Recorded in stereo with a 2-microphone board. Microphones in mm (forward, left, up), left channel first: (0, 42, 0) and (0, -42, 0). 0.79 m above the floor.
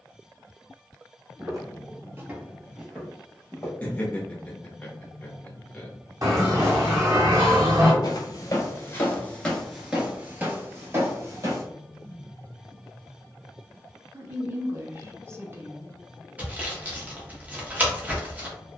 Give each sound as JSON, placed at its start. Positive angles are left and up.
{"t": 1.4, "sound": "footsteps", "side_deg": -45, "distance_m": 1.1}
{"t": 3.8, "sound": "laughter", "side_deg": 15, "distance_m": 0.9}
{"t": 6.2, "sound": "a bell", "side_deg": -40, "distance_m": 0.9}
{"t": 8.0, "sound": "footsteps", "side_deg": 50, "distance_m": 1.1}
{"t": 14.1, "sound": "a woman speaking", "side_deg": -30, "distance_m": 0.6}
{"t": 16.4, "sound": "sawing", "side_deg": -20, "distance_m": 0.6}